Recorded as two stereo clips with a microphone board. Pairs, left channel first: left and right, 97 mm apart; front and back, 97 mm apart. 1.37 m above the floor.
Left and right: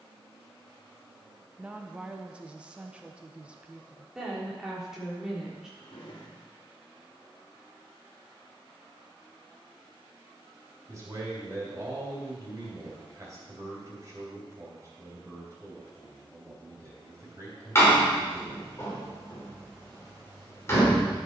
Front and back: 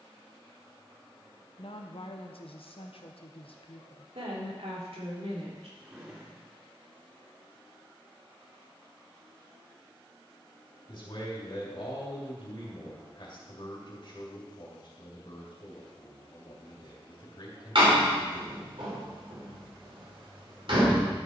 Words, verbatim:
Non-violence is essential to these people. Then, after a minute, this way led long and gloomy morning, past the verge of Sherwood Forest, where the birds were lurking a lovely day, with the great country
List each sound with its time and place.
1.6 s a woman speaking: 10° right, 1.0 m
4.2 s a woman speaking: 175° right, 3 m
5.8 s a drawer: 105° left, 2.5 m
10.9 s a man speaking: 35° right, 3 m
17.8 s a door slam: 150° left, 3.5 m